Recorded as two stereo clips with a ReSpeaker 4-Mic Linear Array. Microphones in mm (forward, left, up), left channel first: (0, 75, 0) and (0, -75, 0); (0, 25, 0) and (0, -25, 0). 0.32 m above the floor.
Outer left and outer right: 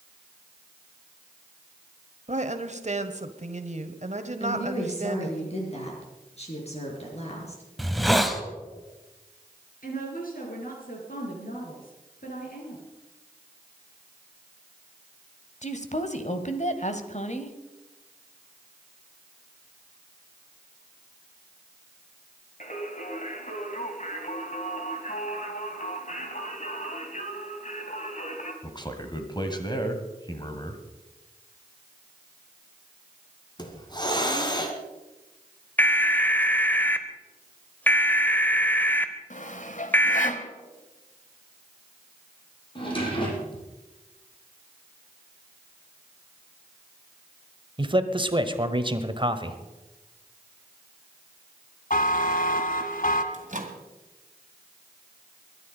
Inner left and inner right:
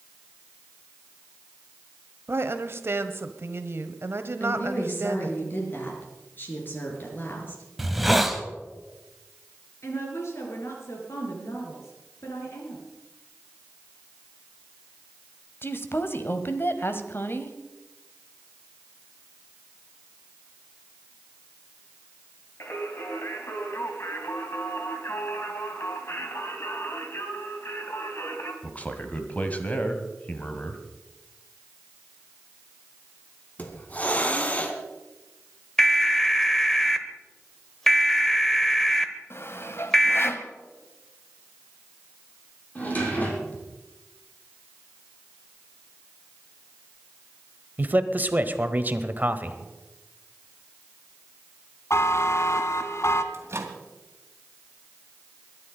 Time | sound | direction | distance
2.3 | a woman speaking | 50° right (ahead or behind) | 1.2 m
4.4 | a woman speaking | 45° left (ahead or behind) | 5.5 m
7.8 | a hiss | centre (ahead or behind) | 1.3 m
9.8 | a woman speaking | 70° left (ahead or behind) | 5 m
15.6 | a woman speaking | 50° left (ahead or behind) | 1.4 m
22.6 | singing | 55° left (ahead or behind) | 2 m
28.6 | a man speaking | 30° left (ahead or behind) | 1.6 m
33.6 | a hiss | 30° left (ahead or behind) | 1.9 m
35.8 | an alarm | 10° left (ahead or behind) | 1.0 m
39.3 | sawing | 55° left (ahead or behind) | 1.1 m
42.8 | a drawer | 35° left (ahead or behind) | 4.5 m
47.8 | a man speaking | 35° right (ahead or behind) | 1.1 m
51.9 | a buzzer | 65° left (ahead or behind) | 1.2 m
53.3 | a microwave | 55° right (ahead or behind) | 2 m